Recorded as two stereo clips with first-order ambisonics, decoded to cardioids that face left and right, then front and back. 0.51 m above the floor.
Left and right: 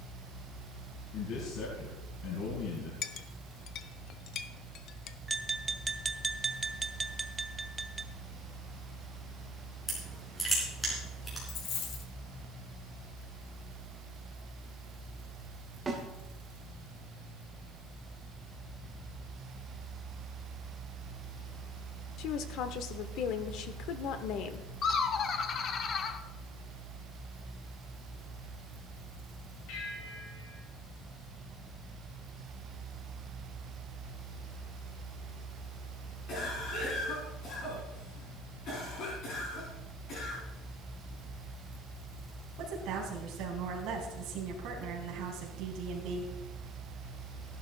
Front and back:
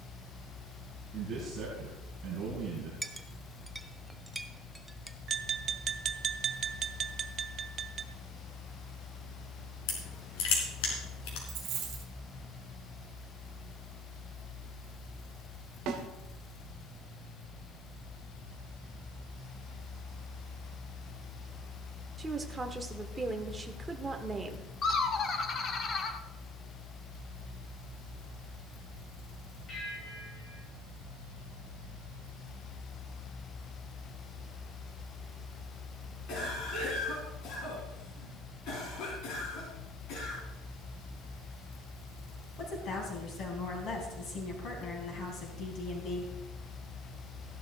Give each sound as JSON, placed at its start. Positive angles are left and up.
{"t": 1.1, "sound": "a man speaking", "azimuth_deg": 125, "distance_m": 3.0}
{"t": 3.0, "sound": "a clink", "azimuth_deg": 95, "distance_m": 0.6}
{"t": 5.3, "sound": "tapping", "azimuth_deg": -155, "distance_m": 0.5}
{"t": 9.9, "sound": "crushing", "azimuth_deg": 0, "distance_m": 4.0}
{"t": 11.5, "sound": "a dropped coin", "azimuth_deg": 130, "distance_m": 5.0}
{"t": 15.9, "sound": "a snare drum", "azimuth_deg": -160, "distance_m": 2.0}
{"t": 22.2, "sound": "a woman speaking", "azimuth_deg": 105, "distance_m": 1.1}
{"t": 24.8, "sound": "laughter", "azimuth_deg": 45, "distance_m": 0.9}
{"t": 29.7, "sound": "a bell", "azimuth_deg": 65, "distance_m": 3.0}
{"t": 36.3, "sound": "a cough", "azimuth_deg": 40, "distance_m": 4.0}
{"t": 42.6, "sound": "a woman speaking", "azimuth_deg": -55, "distance_m": 3.5}